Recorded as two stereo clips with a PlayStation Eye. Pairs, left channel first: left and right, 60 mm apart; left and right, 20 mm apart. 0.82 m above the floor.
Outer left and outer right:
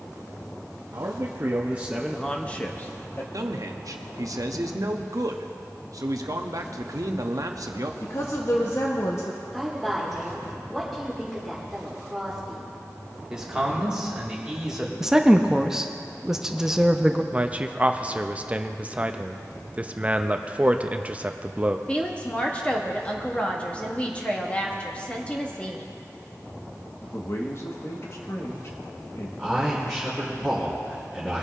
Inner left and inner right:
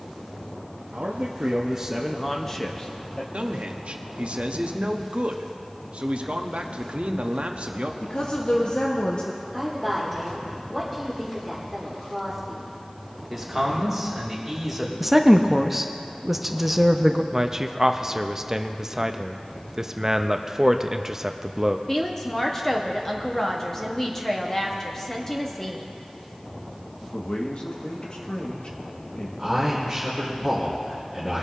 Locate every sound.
0.9 s a man speaking: 55° right (ahead or behind), 1.2 m; by 3.2 s 40° left (ahead or behind), 1.5 m
3.3 s a man speaking: 65° right (ahead or behind), 0.9 m
8.0 s a woman speaking: 50° left (ahead or behind), 1.2 m
9.5 s a woman speaking: centre (ahead or behind), 2.5 m
13.3 s a man speaking: 10° right (ahead or behind), 2 m
15.0 s a woman speaking: 10° right (ahead or behind), 0.7 m
17.3 s a man speaking: 25° right (ahead or behind), 0.6 m
21.9 s a woman speaking: 20° left (ahead or behind), 1.2 m
27.0 s a man speaking: 45° left (ahead or behind), 1.5 m
29.4 s a man speaking: 5° right (ahead or behind), 2 m